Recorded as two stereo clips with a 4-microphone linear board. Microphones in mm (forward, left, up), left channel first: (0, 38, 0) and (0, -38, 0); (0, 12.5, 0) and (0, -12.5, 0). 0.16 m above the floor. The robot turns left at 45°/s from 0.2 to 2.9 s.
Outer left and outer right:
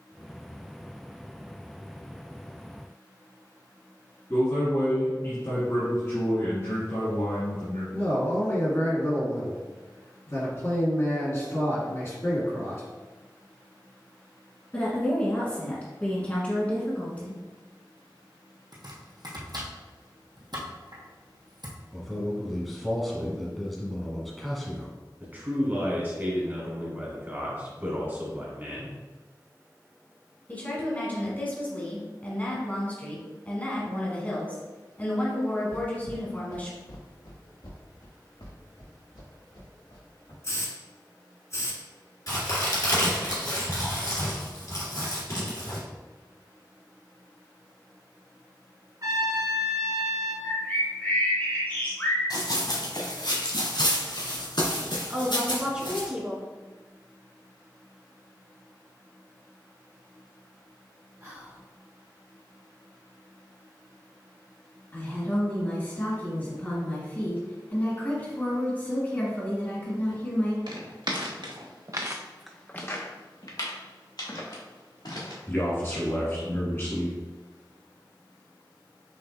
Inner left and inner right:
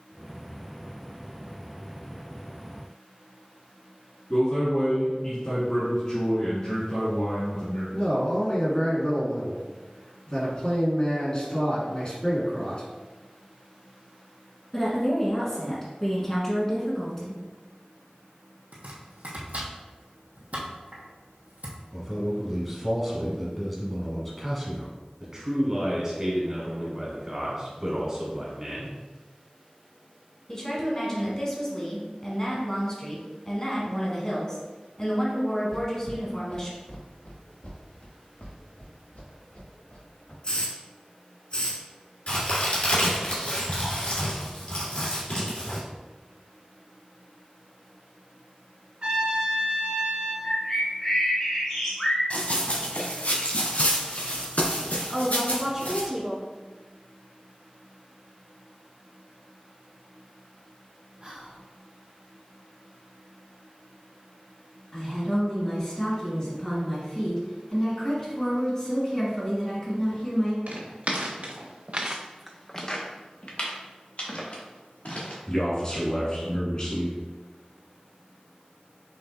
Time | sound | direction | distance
4.3 | a man speaking | 40° left (ahead or behind) | 1.5 m
7.9 | a man speaking | 35° left (ahead or behind) | 1.5 m
14.7 | a woman speaking | 15° left (ahead or behind) | 1.3 m
18.7 | chopping | 70° right (ahead or behind) | 1.3 m
21.9 | a man speaking | centre (ahead or behind) | 1.2 m
25.2 | a man speaking | 25° right (ahead or behind) | 1.6 m
30.5 | a woman speaking | 20° left (ahead or behind) | 1.3 m
35.7 | footsteps | 30° left (ahead or behind) | 0.8 m
40.4 | a hiss | 40° left (ahead or behind) | 0.8 m
42.3 | a crack | 55° left (ahead or behind) | 1.9 m
49.0 | a trumpet | 50° right (ahead or behind) | 1.1 m
50.4 | a bird | 25° left (ahead or behind) | 1.8 m
52.3 | running footsteps | 60° left (ahead or behind) | 1.3 m
55.1 | a woman speaking | 15° right (ahead or behind) | 1.3 m
61.2 | whispering | 40° right (ahead or behind) | 2.0 m
64.9 | a woman speaking | 25° left (ahead or behind) | 1.8 m
70.7 | footsteps | 80° right | 1.8 m
75.5 | a man speaking | 30° left (ahead or behind) | 1.4 m